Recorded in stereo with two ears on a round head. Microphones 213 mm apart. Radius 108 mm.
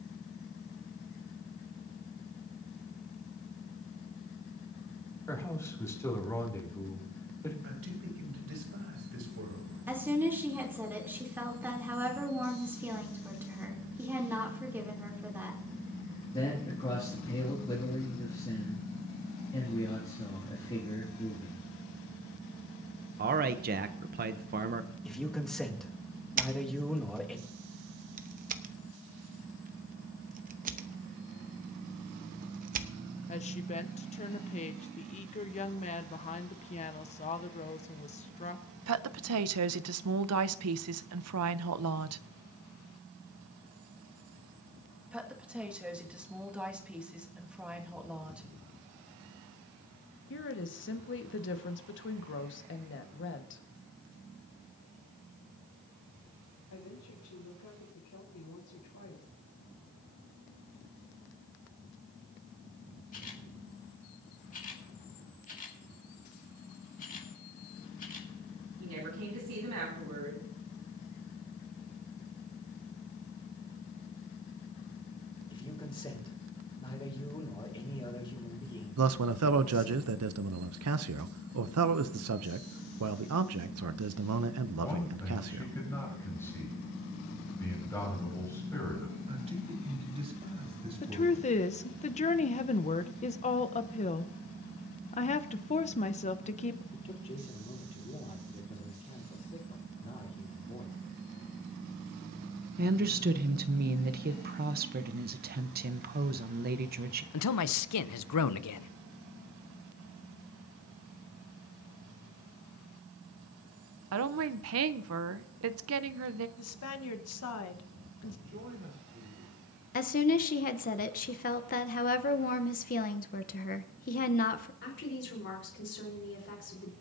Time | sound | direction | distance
5.3 | a man speaking | 15° left (ahead or behind) | 2.5 m
7.6 | a man speaking | 70° right (ahead or behind) | 6 m
9.9 | a woman speaking | 10° right (ahead or behind) | 3 m
16.3 | a man speaking | 20° left (ahead or behind) | 2 m
23.2 | a man speaking | 40° right (ahead or behind) | 0.7 m
25.1 | a man speaking | 5° left (ahead or behind) | 1.8 m
26.4 | scissors | 35° right (ahead or behind) | 0.9 m
33.3 | a woman speaking | 30° left (ahead or behind) | 0.9 m
38.9 | a woman speaking | 70° right (ahead or behind) | 0.7 m
45.1 | a woman speaking | 5° right (ahead or behind) | 1.8 m
50.3 | a woman speaking | 55° left (ahead or behind) | 1.4 m
56.7 | a woman speaking | 80° left | 6 m
63.1 | a camera shutter | 35° left (ahead or behind) | 1.9 m
68.8 | a woman speaking | 75° right (ahead or behind) | 9.5 m
75.5 | a man speaking | 25° left (ahead or behind) | 3.5 m
79.0 | a man speaking | 65° right (ahead or behind) | 0.5 m
84.8 | a man speaking | 10° left (ahead or behind) | 5 m
89.3 | a man speaking | 30° right (ahead or behind) | 4 m
91.0 | a woman speaking | 30° left (ahead or behind) | 0.8 m
96.9 | a man speaking | 30° left (ahead or behind) | 3.5 m
102.8 | a woman speaking | 40° right (ahead or behind) | 0.9 m
107.3 | a man speaking | 80° left | 0.7 m
114.1 | a woman speaking | 65° right (ahead or behind) | 0.7 m
116.6 | a woman speaking | 75° left (ahead or behind) | 1.2 m
118.5 | a man speaking | 50° right (ahead or behind) | 4.5 m
119.9 | a woman speaking | 35° left (ahead or behind) | 0.8 m
124.8 | a woman speaking | 55° left (ahead or behind) | 4 m